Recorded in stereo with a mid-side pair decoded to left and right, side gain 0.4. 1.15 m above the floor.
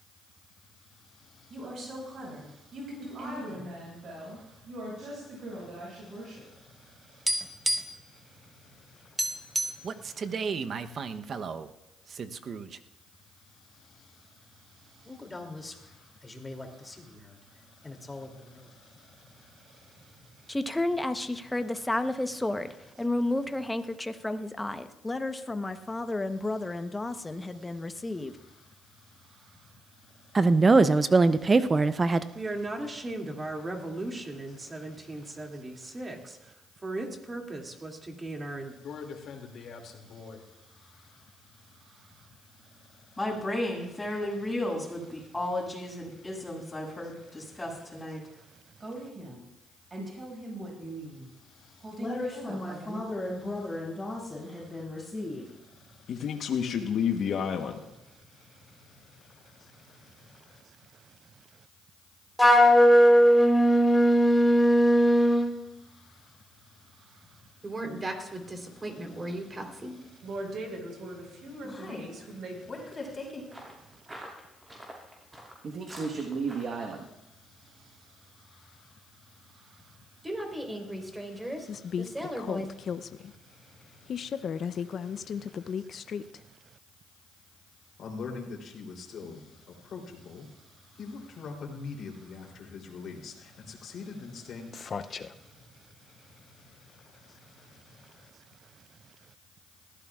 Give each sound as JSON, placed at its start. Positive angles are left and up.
{"t": 1.5, "sound": "a woman speaking", "azimuth_deg": -60, "distance_m": 5.0}
{"t": 3.0, "sound": "a woman speaking", "azimuth_deg": -60, "distance_m": 6.0}
{"t": 7.3, "sound": "tapping", "azimuth_deg": -10, "distance_m": 1.4}
{"t": 9.8, "sound": "a man speaking", "azimuth_deg": -55, "distance_m": 0.9}
{"t": 15.1, "sound": "a man speaking", "azimuth_deg": 15, "distance_m": 3.0}
{"t": 20.5, "sound": "a woman speaking", "azimuth_deg": 5, "distance_m": 1.0}
{"t": 25.0, "sound": "a woman speaking", "azimuth_deg": 15, "distance_m": 1.0}
{"t": 30.4, "sound": "a woman speaking", "azimuth_deg": -35, "distance_m": 0.5}
{"t": 32.4, "sound": "a woman speaking", "azimuth_deg": -30, "distance_m": 2.5}
{"t": 38.8, "sound": "a man speaking", "azimuth_deg": 65, "distance_m": 2.5}
{"t": 43.2, "sound": "a woman speaking", "azimuth_deg": 15, "distance_m": 7.5}
{"t": 48.8, "sound": "a woman speaking", "azimuth_deg": -35, "distance_m": 6.0}
{"t": 52.0, "sound": "a woman speaking", "azimuth_deg": 10, "distance_m": 6.0}
{"t": 56.1, "sound": "a man speaking", "azimuth_deg": 65, "distance_m": 1.1}
{"t": 62.4, "sound": "a flute", "azimuth_deg": 10, "distance_m": 1.7}
{"t": 67.6, "sound": "a woman speaking", "azimuth_deg": -30, "distance_m": 3.5}
{"t": 70.2, "sound": "a woman speaking", "azimuth_deg": -70, "distance_m": 5.0}
{"t": 71.6, "sound": "a woman speaking", "azimuth_deg": 35, "distance_m": 5.0}
{"t": 73.5, "sound": "footsteps", "azimuth_deg": -25, "distance_m": 5.5}
{"t": 75.6, "sound": "a man speaking", "azimuth_deg": -55, "distance_m": 1.3}
{"t": 80.2, "sound": "a woman speaking", "azimuth_deg": -15, "distance_m": 4.0}
{"t": 81.7, "sound": "a woman speaking", "azimuth_deg": 55, "distance_m": 0.6}
{"t": 88.0, "sound": "a man speaking", "azimuth_deg": 60, "distance_m": 3.5}
{"t": 94.7, "sound": "a man speaking", "azimuth_deg": 45, "distance_m": 0.5}